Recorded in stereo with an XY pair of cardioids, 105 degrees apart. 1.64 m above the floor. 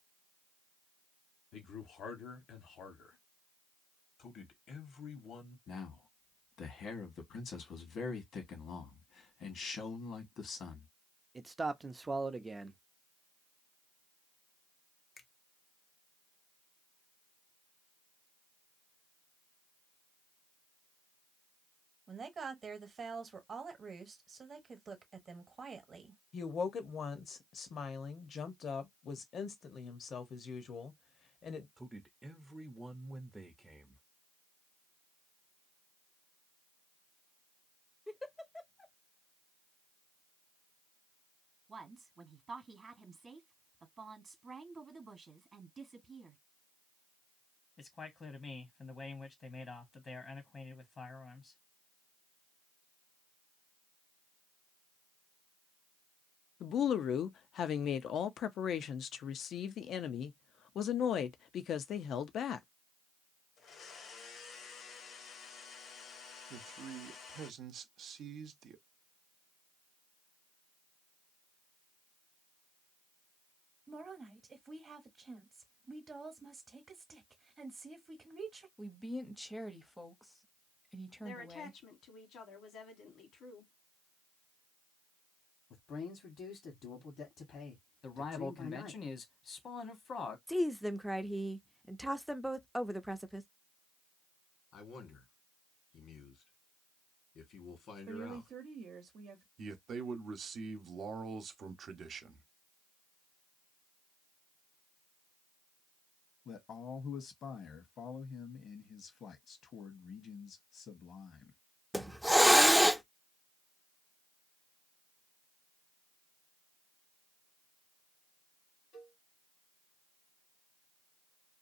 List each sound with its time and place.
1.5 s a man speaking: 70° left, 1.3 m
4.2 s a man speaking: 70° left, 1.2 m
5.7 s a man speaking: 65° left, 1.3 m
11.3 s a man speaking: 20° right, 0.5 m
15.2 s a finger snap: 30° left, 0.7 m
22.1 s a woman speaking: 40° right, 1.0 m
26.3 s a woman speaking: 55° left, 0.9 m
31.8 s a man speaking: 15° right, 0.7 m
38.1 s a giggle: 10° left, 0.7 m
41.7 s a woman speaking: 35° right, 1.2 m
47.8 s a man speaking: 35° left, 0.9 m
56.6 s a woman speaking: 65° left, 0.5 m
63.6 s a blender: 70° left, 1.1 m
66.5 s a man speaking: 65° right, 0.7 m
73.9 s a woman speaking: 35° right, 1.0 m
78.8 s a woman speaking: 10° left, 0.8 m
81.2 s a woman speaking: 70° left, 1.3 m
85.7 s a man speaking: 70° left, 1.3 m
88.0 s a man speaking: 50° left, 1.0 m
90.5 s a woman speaking: straight ahead, 0.5 m
94.7 s a man speaking: 70° left, 1.4 m
98.1 s a woman speaking: 65° right, 0.8 m
99.6 s a man speaking: 55° right, 0.9 m
106.5 s a man speaking: 55° left, 1.1 m
111.9 s a hiss: straight ahead, 0.6 m
118.9 s a cowbell: 70° left, 1.3 m